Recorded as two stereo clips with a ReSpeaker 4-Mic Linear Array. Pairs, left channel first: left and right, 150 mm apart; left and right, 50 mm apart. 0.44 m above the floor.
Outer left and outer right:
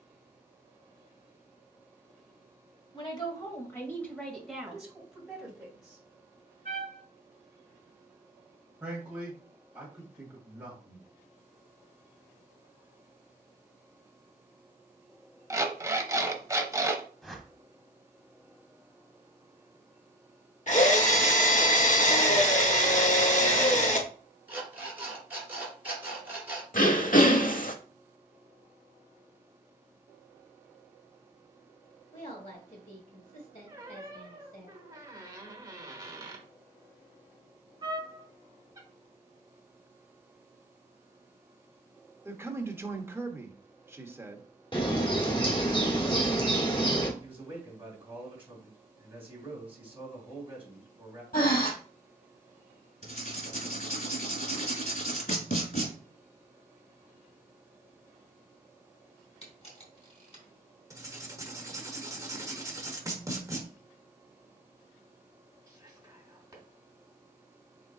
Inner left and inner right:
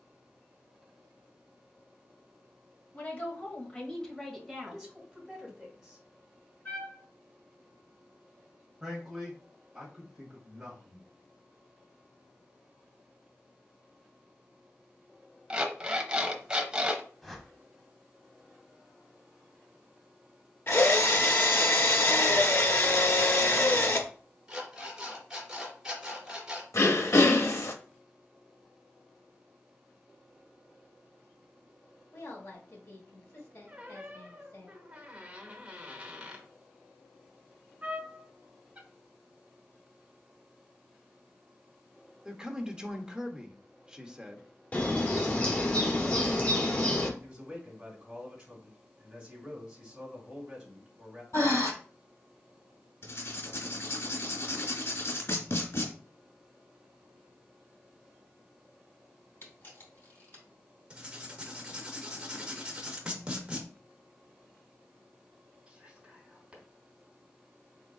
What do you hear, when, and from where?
2.9 s a woman speaking: 30° left (ahead or behind), 1.9 m; by 4.8 s 5° right (ahead or behind), 1.8 m
4.7 s a woman speaking: 5° right (ahead or behind), 3 m
6.7 s a trumpet: 40° left (ahead or behind), 2 m
8.8 s a man speaking: 10° right (ahead or behind), 2.0 m
15.5 s an alarm clock: 20° right (ahead or behind), 0.8 m
17.2 s a whoosh: centre (ahead or behind), 0.9 m
20.7 s a drill: 50° left (ahead or behind), 0.9 m
24.5 s an alarm clock: 10° right (ahead or behind), 2.5 m
26.7 s throat clearing: 60° left (ahead or behind), 0.8 m
32.1 s a woman speaking: 45° left (ahead or behind), 1.7 m
33.7 s a squeak: 25° right (ahead or behind), 1.0 m
37.8 s a trumpet: 30° right (ahead or behind), 0.7 m
42.2 s a man speaking: 15° right (ahead or behind), 0.9 m
44.7 s a bird: 30° left (ahead or behind), 1.2 m
47.2 s a man speaking: 10° right (ahead or behind), 2.5 m
51.3 s breathing: 65° left (ahead or behind), 2.5 m
53.0 s writing: 60° left (ahead or behind), 1.9 m
59.4 s a camera shutter: 40° left (ahead or behind), 3.5 m
60.9 s writing: 20° right (ahead or behind), 1.3 m
65.7 s whispering: 20° right (ahead or behind), 3 m